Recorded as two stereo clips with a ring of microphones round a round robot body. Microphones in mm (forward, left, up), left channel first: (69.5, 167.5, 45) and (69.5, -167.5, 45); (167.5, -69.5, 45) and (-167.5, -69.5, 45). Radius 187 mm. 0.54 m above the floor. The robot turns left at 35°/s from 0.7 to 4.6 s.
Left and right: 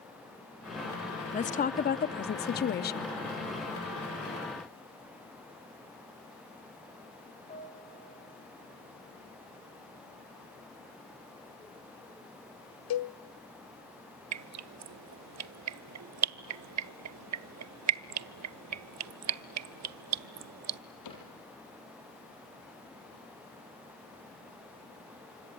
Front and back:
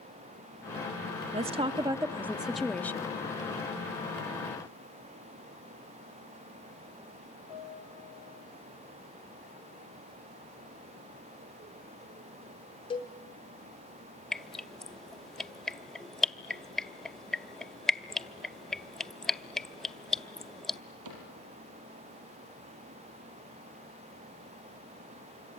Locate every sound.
1.3 s a woman speaking: 135° left, 0.7 m; by 3.2 s 70° left, 0.7 m
7.5 s a piano: 20° left, 3 m
12.9 s a cowbell: 75° left, 1.4 m
14.3 s dripping: 90° right, 0.6 m
21.1 s a cupboard door: 135° left, 5 m